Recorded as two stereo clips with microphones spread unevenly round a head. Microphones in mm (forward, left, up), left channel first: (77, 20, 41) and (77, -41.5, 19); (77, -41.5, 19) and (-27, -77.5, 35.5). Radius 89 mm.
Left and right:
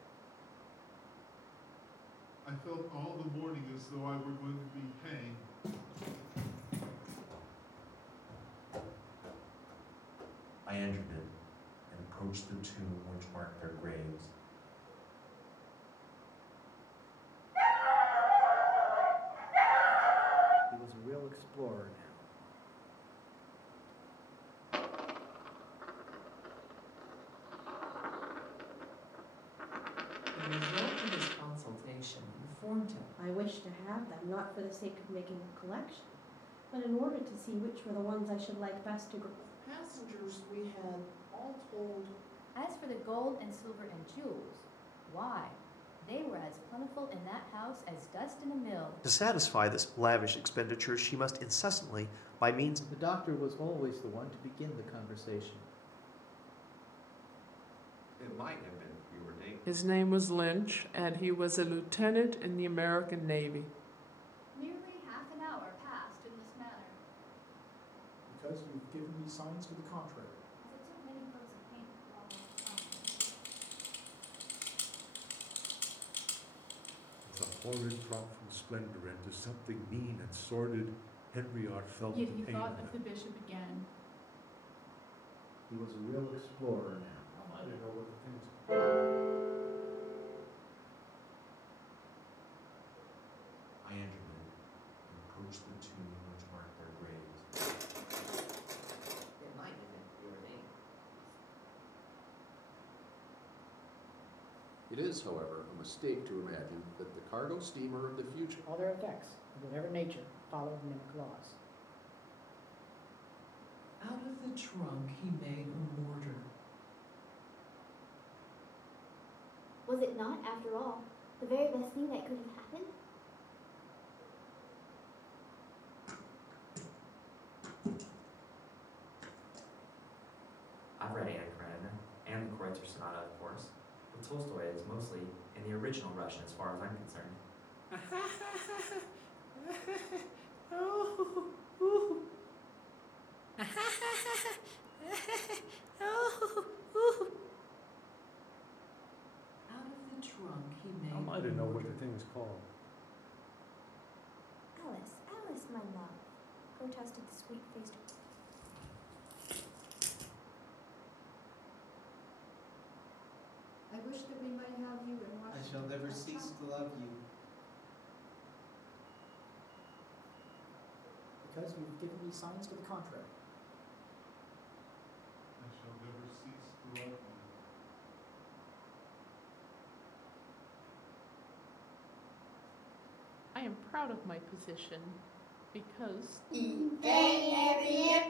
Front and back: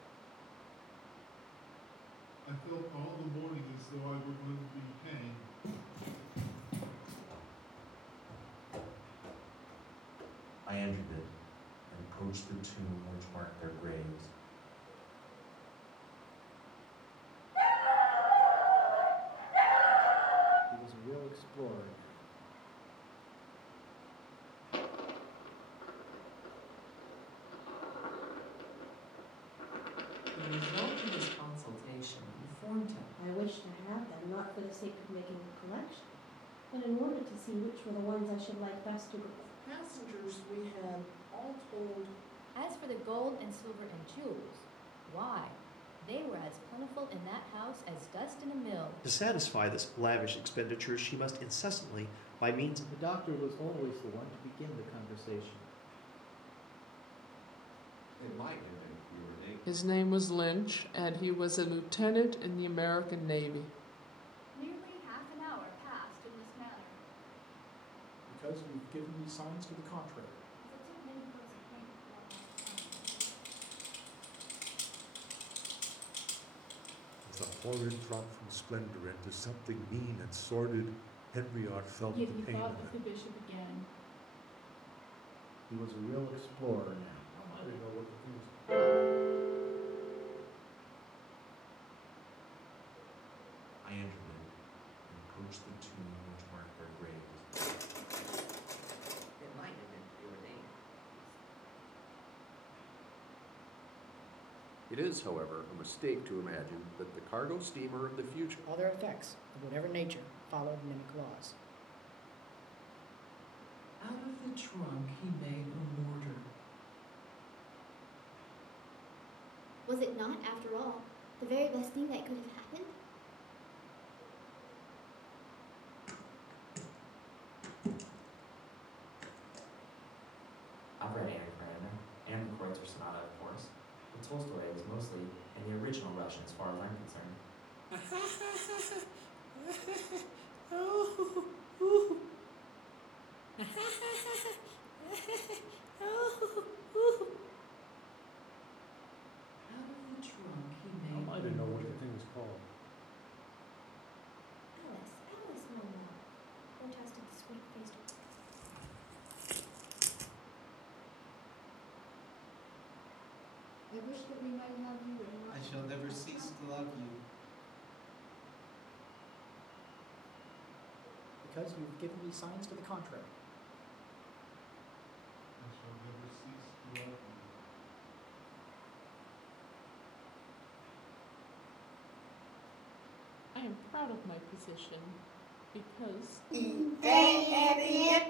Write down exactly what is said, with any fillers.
I felt all the morning as though I were going to be in pain. I entered it and approached the tomb which marked their graves. He was a real explorer now. The result of his consultation informed him. I wish to have them, not for the sake of making a collection, but in order to see which were the ones I should like best to go. Passengers we had all told. As for the gold and silver and jewels, why, they were as plentiful in that house as dust in a mill. To satisfy this lavish expenditure, she must incessantly, by means of... The doctor was always the one to begin the conversation. It might have been your name. His name was Lynch, and he was a lieutenant in the American Navy. Nearly half an hour passed in this manner. Because you've given me signs to the contrary. As a horror dropped from splendor into something mean and sordid, Henriot felt Yet the pain. Yet he thought of the bishop again. He was a real explorer now. I didn't know what the things were. I entered it and approached the tomb which marked their graves. It might have been your name. It is, however, a mistake to imagine that the cargo steamer of the future... Other effects of whatever nature follow mimic laws. Out of the trunk he made a mortar. Was it not, after all, the very best thing that could have happened? I've read Anna Karenina and the Kreutzer Sonata, of course, but Tolstoy is mostly in the original Russian as far as I'm concerned. oh, ooh. oh, ooh. Out of the trunk he made... Oh, I didn't know what the thing was called. Alice, Alice, my love, protested the sweet-faced... I wish that we might have you in Russia. I shall never cease to love you. Because you've given me signs to the contrary. I shall never cease to love you. I am proud of my position because...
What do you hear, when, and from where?
2.5 s a man speaking: 5° left, 1.9 m
5.6 s running footsteps: 15° left, 1.9 m; by 7.2 s 30° right, 2.5 m
7.3 s running footsteps: 65° right, 3 m
10.7 s a man speaking: 40° right, 4 m
17.6 s a dog barking: 25° right, 3.5 m
20.7 s a man speaking: 35° right, 1.0 m
24.7 s a dropped coin: 10° left, 0.8 m
30.4 s a woman speaking: 50° right, 2.5 m
33.2 s a woman speaking: 25° right, 1.2 m
39.4 s a woman speaking: 70° right, 4.5 m
42.5 s a woman speaking: 145° left, 0.7 m
49.0 s a man speaking: 50° left, 0.5 m
52.9 s a man speaking: 55° left, 0.6 m
58.2 s a man speaking: 20° right, 2.5 m
59.7 s a woman speaking: 35° right, 0.6 m
64.5 s a woman speaking: 50° right, 3 m
68.3 s a man speaking: 65° right, 1.7 m
70.6 s a woman speaking: 55° right, 3.5 m
72.3 s typing on a keyboard: 30° left, 2.5 m
77.3 s a man speaking: 95° right, 0.8 m
82.1 s a woman speaking: 20° right, 1.7 m
85.7 s a man speaking: 100° right, 0.9 m
87.3 s a man speaking: 45° right, 4.5 m
88.7 s a piano: 65° right, 1.7 m
93.8 s a man speaking: 75° right, 3 m
97.5 s a drawer: 50° right, 0.9 m
99.4 s a man speaking: 80° right, 3 m
104.9 s a man speaking: 90° right, 0.9 m
108.7 s a man speaking: 165° right, 0.5 m
114.0 s a woman speaking: 55° right, 4.5 m
119.9 s a woman speaking: 170° left, 0.6 m
126.1 s a thud: 80° right, 2 m
131.0 s a man speaking: 35° right, 3.5 m
137.9 s laughter: 175° left, 0.6 m
143.6 s laughter: straight ahead, 0.7 m
149.7 s a woman speaking: 35° left, 2 m
151.1 s a man speaking: 35° left, 0.7 m
154.8 s a woman speaking: 30° left, 1.3 m
158.1 s tearing paper: 105° right, 0.7 m
163.9 s a woman speaking: 40° left, 1.7 m
165.5 s a man speaking: 70° right, 3 m
171.4 s a man speaking: 75° right, 1.3 m
175.6 s a man speaking: 30° right, 3.5 m
176.9 s a finger snap: 75° right, 3 m
183.6 s a woman speaking: 15° right, 0.8 m
186.5 s singing: 95° right, 0.7 m